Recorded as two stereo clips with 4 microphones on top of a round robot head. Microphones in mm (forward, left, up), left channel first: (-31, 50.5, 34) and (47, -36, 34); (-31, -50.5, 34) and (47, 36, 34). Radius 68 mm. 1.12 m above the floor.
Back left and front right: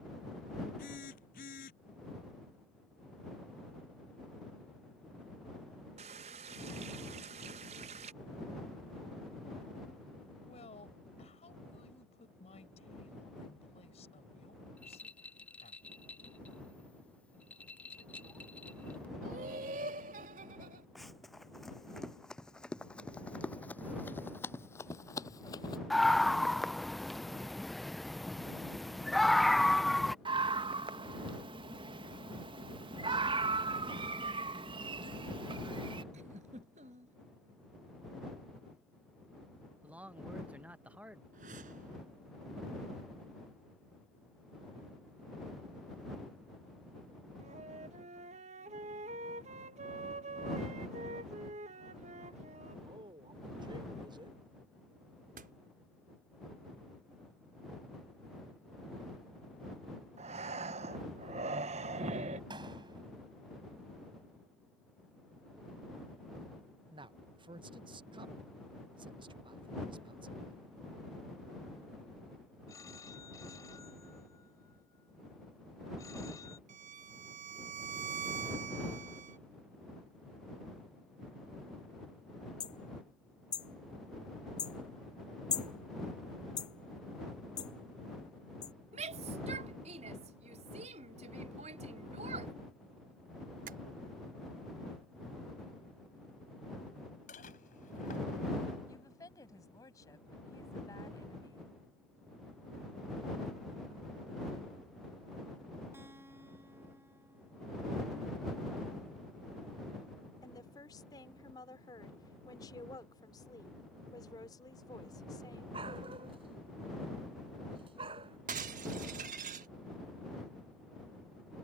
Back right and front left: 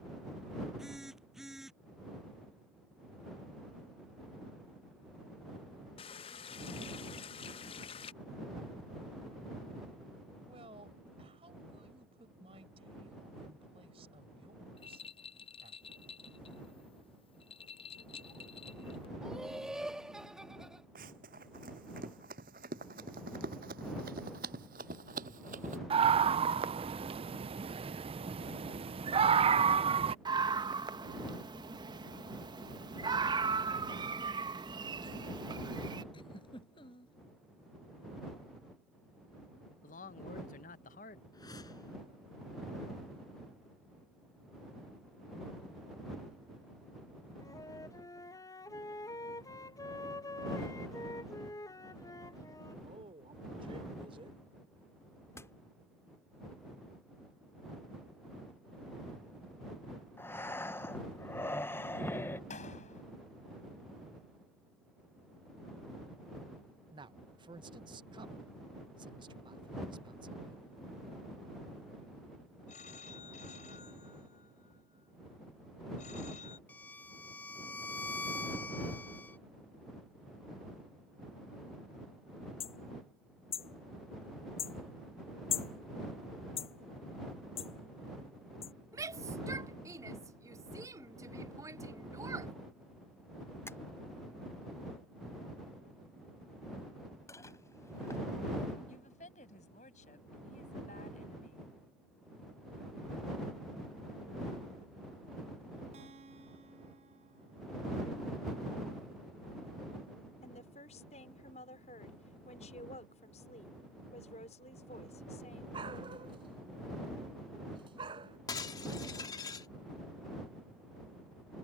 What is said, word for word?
Well, how will you put my table in place of yours, Apple? Long words are not the hard ones. Oh, on the table, is it? Now, for instance, copper, said Mister Buff responsibly. Mister Penis, you seem to be pointing north. You've offended his lordship. He is a bad enemy. And the first thing her mother heard when she awoke from sleep was Rosalie's voice saying,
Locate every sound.
0.8 s a phone buzzing: 135° left
6.0 s a running tap: 90° right
10.4 s a woman speaking: 95° left
14.8 s a rattle: 150° right
19.2 s laughter: 35° right
20.9 s running footsteps: 45° left; by 25.8 s 80° left
25.9 s a scream: 45° left
30.2 s a scream: 5° right
36.1 s a giggle: 85° right
39.8 s a man speaking: 125° right
41.3 s a whoosh: 75° right
47.4 s a flute: 70° right
52.9 s a woman speaking: 5° left
55.4 s a door slam: 65° right
60.2 s breathing: 60° right
62.5 s a door slam: 105° right
66.9 s a man speaking: straight ahead
72.7 s a phone ringing: 160° right
76.7 s a violin: 55° right
82.6 s hammering: 170° right
88.9 s a shout: 15° right
93.7 s tapping: 60° right
97.3 s dishes clattering: 160° left
98.9 s a woman speaking: 165° right
105.9 s a guitar: 20° left
110.4 s a woman speaking: 165° right
115.7 s a dog barking: straight ahead
118.5 s breaking glass: 75° right